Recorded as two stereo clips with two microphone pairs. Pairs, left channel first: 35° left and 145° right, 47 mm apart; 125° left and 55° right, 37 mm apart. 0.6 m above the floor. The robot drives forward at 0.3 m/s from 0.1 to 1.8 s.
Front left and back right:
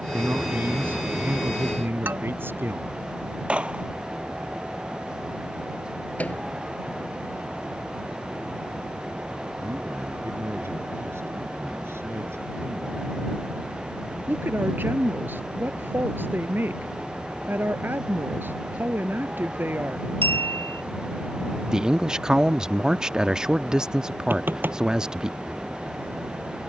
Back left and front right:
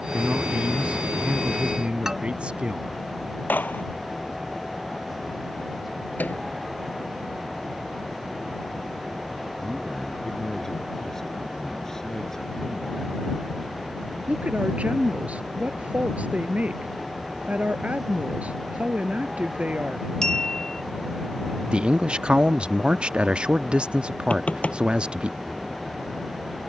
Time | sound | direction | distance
0.1 | a man speaking | 110° right | ?
2.0 | a man speaking | 130° right | ?
3.5 | a gunshot | 150° left | ?
6.2 | a microwave | 90° left | ?
9.6 | a man speaking | 160° right | ?
14.3 | a woman speaking | 105° right | ?
20.2 | a clink | 55° left | ?
21.7 | a man speaking | 90° right | ?
24.3 | knocking | 175° left | ?